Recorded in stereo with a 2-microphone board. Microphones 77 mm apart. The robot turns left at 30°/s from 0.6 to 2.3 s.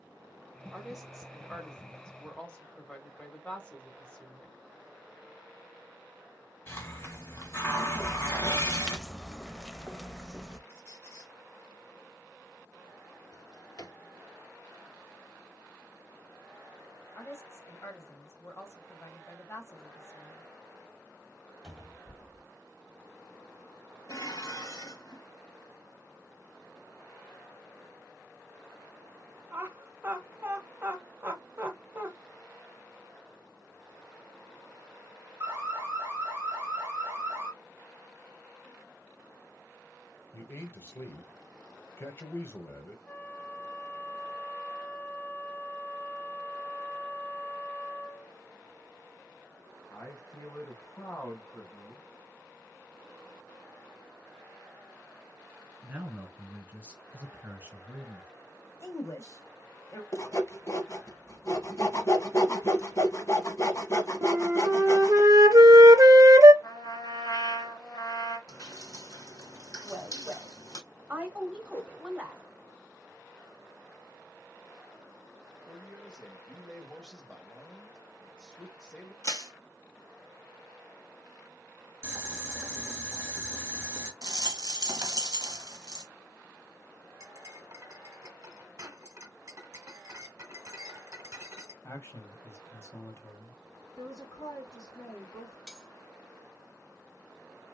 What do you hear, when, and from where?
0.7 s a woman speaking: 5° right (ahead or behind), 1.0 m; by 4.5 s 15° left (ahead or behind), 1.0 m
6.7 s a hiss: 35° left (ahead or behind), 1.3 m
8.0 s a bird: centre (ahead or behind), 0.5 m
10.7 s a squeak: 35° left (ahead or behind), 1.5 m
13.3 s a drawer: 50° left (ahead or behind), 1.8 m
17.1 s a woman speaking: 35° left (ahead or behind), 1.1 m
21.6 s a cupboard door: centre (ahead or behind), 1.8 m
24.1 s dishes clattering: 45° left (ahead or behind), 1.5 m
29.5 s laughter: 30° right (ahead or behind), 1.1 m
35.4 s an alarm: 30° right (ahead or behind), 1.5 m
40.3 s a man speaking: 35° left (ahead or behind), 1.1 m
43.1 s a flute: 25° left (ahead or behind), 0.6 m
49.9 s a man speaking: 40° left (ahead or behind), 1.6 m
55.8 s a man speaking: 25° right (ahead or behind), 1.8 m
58.8 s a woman speaking: 40° left (ahead or behind), 1.1 m
60.1 s sawing: 45° left (ahead or behind), 0.8 m
64.2 s a flute: 50° right (ahead or behind), 0.5 m
66.6 s a trumpet: 60° left (ahead or behind), 1.8 m
68.5 s dripping: 45° left (ahead or behind), 2 m
69.8 s a woman speaking: 20° right (ahead or behind), 1.2 m
71.7 s a whoosh: 35° left (ahead or behind), 0.6 m
75.7 s a man speaking: 10° left (ahead or behind), 1.1 m
79.2 s crushing: 40° left (ahead or behind), 1.8 m
82.0 s boiling: 30° right (ahead or behind), 1.9 m
84.2 s a rattle: 60° right (ahead or behind), 1.0 m
87.2 s cutlery clinking: 40° right (ahead or behind), 1.2 m
91.8 s a man speaking: 35° left (ahead or behind), 1.2 m
94.0 s a woman speaking: 45° left (ahead or behind), 2 m
95.7 s cutlery clinking: 10° left (ahead or behind), 0.6 m